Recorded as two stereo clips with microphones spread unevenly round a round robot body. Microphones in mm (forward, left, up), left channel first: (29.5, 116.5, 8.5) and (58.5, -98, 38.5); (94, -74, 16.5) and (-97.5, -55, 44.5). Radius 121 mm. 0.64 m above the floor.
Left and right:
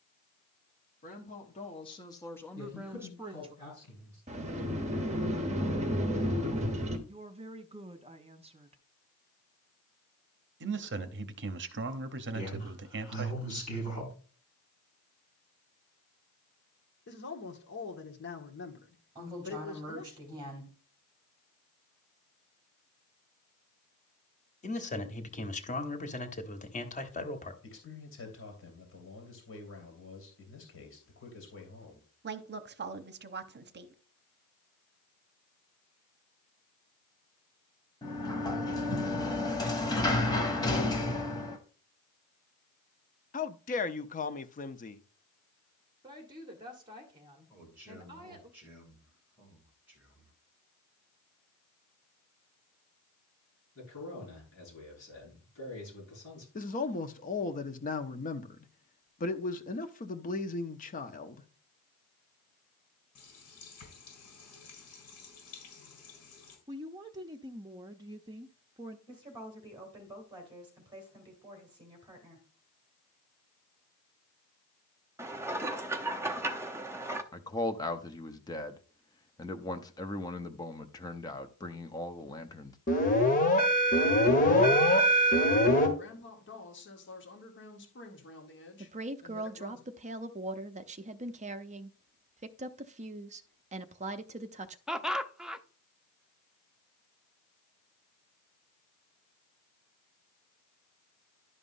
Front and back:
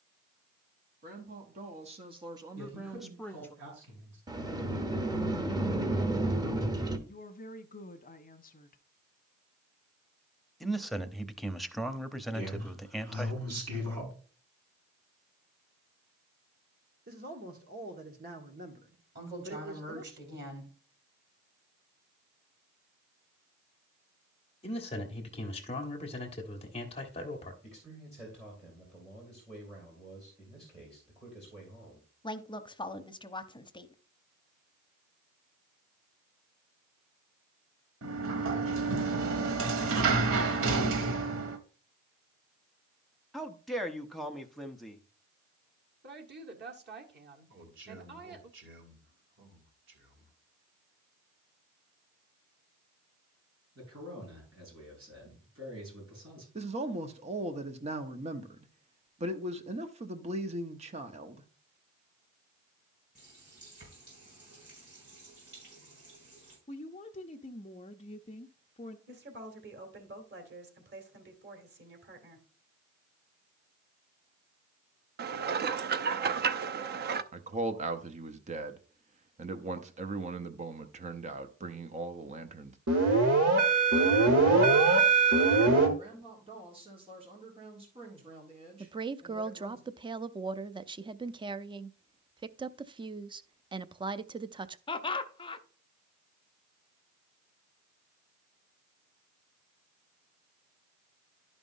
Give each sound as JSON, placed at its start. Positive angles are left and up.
{"t": 1.0, "sound": "a woman speaking", "azimuth_deg": 130, "distance_m": 1.3}
{"t": 2.5, "sound": "a man speaking", "azimuth_deg": 160, "distance_m": 4.0}
{"t": 4.3, "sound": "a sliding door", "azimuth_deg": -120, "distance_m": 1.1}
{"t": 7.1, "sound": "a woman speaking", "azimuth_deg": -20, "distance_m": 1.0}
{"t": 10.6, "sound": "a man speaking", "azimuth_deg": -85, "distance_m": 0.8}
{"t": 12.3, "sound": "a man speaking", "azimuth_deg": 160, "distance_m": 5.5}
{"t": 17.1, "sound": "a man speaking", "azimuth_deg": 125, "distance_m": 1.5}
{"t": 19.1, "sound": "a woman speaking", "azimuth_deg": -155, "distance_m": 3.5}
{"t": 24.6, "sound": "a man speaking", "azimuth_deg": 50, "distance_m": 1.4}
{"t": 27.6, "sound": "a man speaking", "azimuth_deg": 95, "distance_m": 2.5}
{"t": 32.2, "sound": "a woman speaking", "azimuth_deg": -55, "distance_m": 0.8}
{"t": 38.0, "sound": "a sliding door", "azimuth_deg": 175, "distance_m": 1.0}
{"t": 43.3, "sound": "a man speaking", "azimuth_deg": 75, "distance_m": 0.7}
{"t": 46.0, "sound": "a woman speaking", "azimuth_deg": -155, "distance_m": 1.9}
{"t": 47.5, "sound": "a man speaking", "azimuth_deg": -170, "distance_m": 3.5}
{"t": 53.8, "sound": "a man speaking", "azimuth_deg": 135, "distance_m": 7.5}
{"t": 56.5, "sound": "a man speaking", "azimuth_deg": 120, "distance_m": 0.8}
{"t": 63.1, "sound": "a running tap", "azimuth_deg": 115, "distance_m": 4.5}
{"t": 66.7, "sound": "a woman speaking", "azimuth_deg": -10, "distance_m": 0.6}
{"t": 69.1, "sound": "a woman speaking", "azimuth_deg": -155, "distance_m": 2.5}
{"t": 75.2, "sound": "dishes clattering", "azimuth_deg": -165, "distance_m": 0.6}
{"t": 77.3, "sound": "a man speaking", "azimuth_deg": 140, "distance_m": 0.7}
{"t": 82.9, "sound": "an alarm", "azimuth_deg": 155, "distance_m": 1.7}
{"t": 86.0, "sound": "a woman speaking", "azimuth_deg": 105, "distance_m": 1.9}
{"t": 88.8, "sound": "a woman speaking", "azimuth_deg": -125, "distance_m": 0.5}
{"t": 94.9, "sound": "laughter", "azimuth_deg": 15, "distance_m": 0.7}